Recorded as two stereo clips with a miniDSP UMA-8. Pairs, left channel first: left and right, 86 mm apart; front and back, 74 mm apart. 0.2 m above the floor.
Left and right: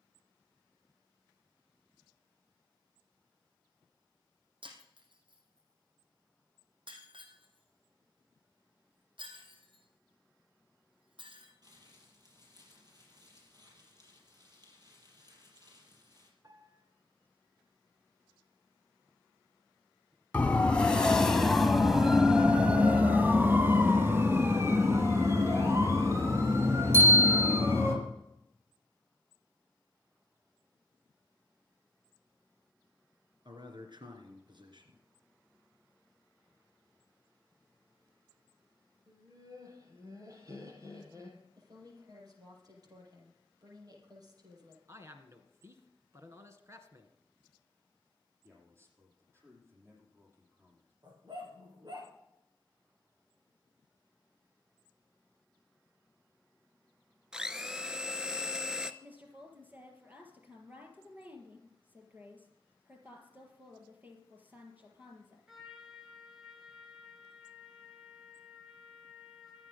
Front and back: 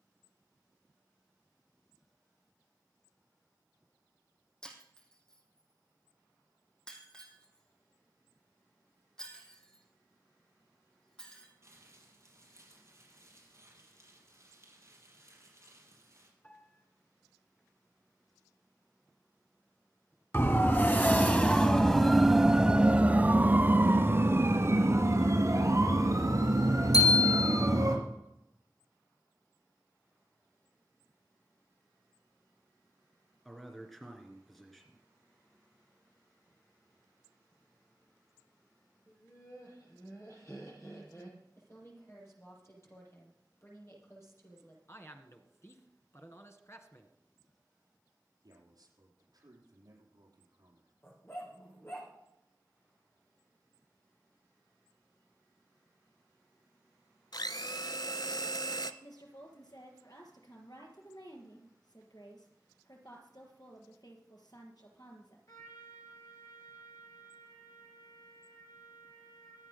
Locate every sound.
4.6 s breaking glass: 80° right, 3.5 m
11.6 s crumpling: 125° right, 5.5 m
16.4 s a piano: 60° right, 2 m
20.3 s a siren: 25° left, 2 m; by 27.9 s 145° right, 5 m
26.9 s a bicycle bell: 30° right, 6.5 m
33.5 s a man speaking: 85° right, 2.5 m
39.1 s laughter: 40° right, 6.5 m
41.6 s a woman speaking: 50° right, 6.5 m
44.9 s a man speaking: 40° right, 1.9 m
48.4 s a man speaking: 145° right, 6.5 m
51.0 s a dog barking: 55° right, 5 m
57.3 s a blender: 10° right, 0.8 m
59.0 s a woman speaking: 20° right, 4 m
65.5 s a trumpet: 5° right, 3 m